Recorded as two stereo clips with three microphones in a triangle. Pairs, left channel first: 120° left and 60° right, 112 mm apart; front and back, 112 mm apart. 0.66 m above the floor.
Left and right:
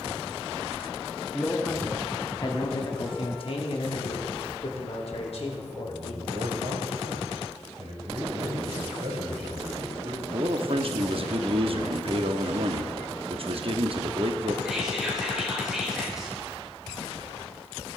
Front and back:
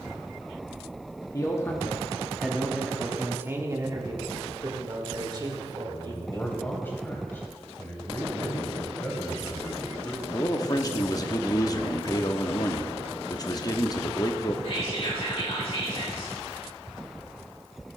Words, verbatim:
The old hunter had no difficulty in obtaining an interview with the military chief before he knew it all. The little Frenchman was a good loser and paid all the money, which was given to the great book.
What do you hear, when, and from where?
1.3 s a man speaking: 40° left, 1.0 m; by 6.4 s 140° left, 2.5 m
5.9 s a man speaking: 70° right, 2.5 m
10.3 s a man speaking: 50° right, 0.8 m
14.7 s whispering: 25° left, 2.5 m